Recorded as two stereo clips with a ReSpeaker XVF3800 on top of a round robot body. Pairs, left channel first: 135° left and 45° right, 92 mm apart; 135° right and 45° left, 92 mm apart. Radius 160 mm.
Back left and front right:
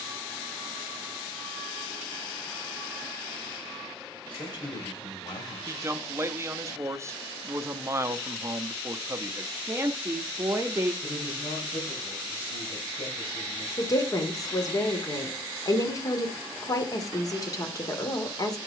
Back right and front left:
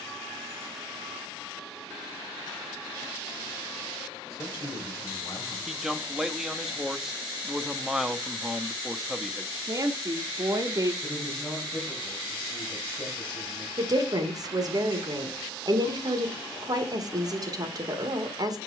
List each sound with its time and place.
4.3 s a man speaking: 170° left, 3 m
5.7 s a man speaking: 35° right, 0.9 m
9.7 s a woman speaking: 15° left, 1.0 m
11.0 s a man speaking: 145° left, 4 m
13.8 s a woman speaking: 90° left, 1.8 m